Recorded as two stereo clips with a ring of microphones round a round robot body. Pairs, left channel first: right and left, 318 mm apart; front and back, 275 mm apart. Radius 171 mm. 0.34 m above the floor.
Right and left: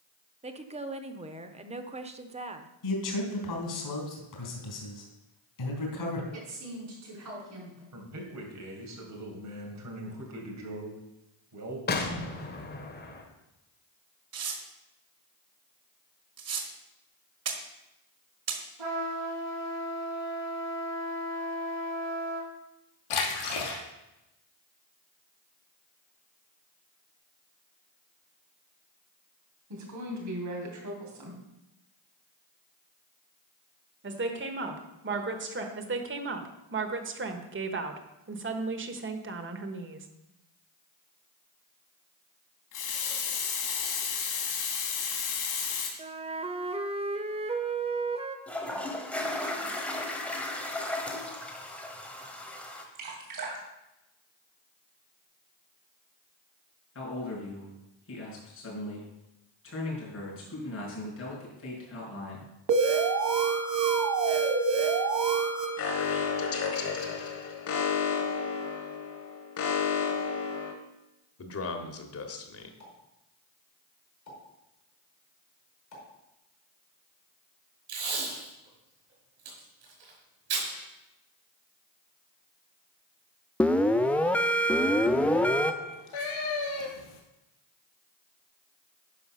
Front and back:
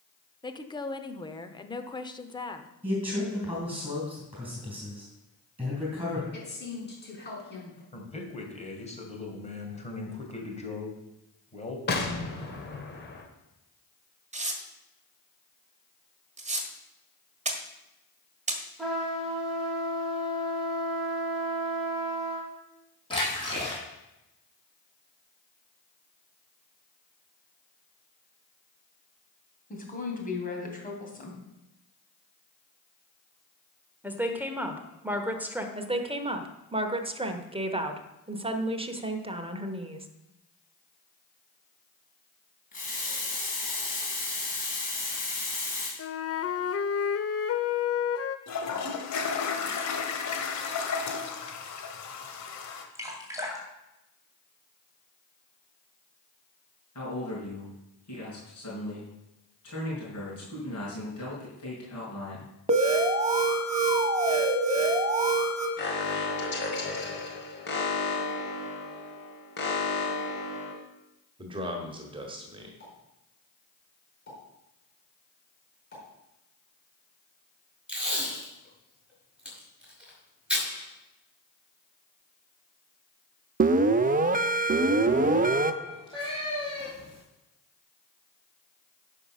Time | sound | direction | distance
0.4 | a woman speaking | 50° left | 0.8 m
2.8 | a man speaking | 95° right | 3.5 m
6.3 | a woman speaking | 50° left | 5 m
7.9 | a man speaking | 65° left | 2.5 m
11.9 | an explosion | 40° right | 1.6 m
14.3 | tearing paper | 120° left | 1.6 m
18.8 | a trumpet | 90° left | 5 m
23.1 | a splash | 75° right | 2.5 m
29.7 | a woman speaking | 60° left | 3 m
34.0 | a woman speaking | 100° left | 1.5 m
35.8 | a woman speaking | 120° left | 1.2 m
42.7 | a running tap | 65° right | 2.5 m
46.0 | a flute | 20° left | 0.7 m
48.5 | a toilet flushing | 5° right | 1.3 m
53.0 | dripping | 100° left | 2.5 m
57.0 | a man speaking | 40° right | 5 m
62.7 | an alarm | 115° left | 1.7 m
65.8 | an alarm | 50° right | 1.5 m
71.4 | a man speaking | 115° right | 1.5 m
72.8 | a pop | 55° right | 4.5 m
77.9 | tape being pulled | 95° left | 5.5 m
83.6 | an alarm | 170° right | 0.6 m
85.8 | a cat meowing | 75° right | 2.5 m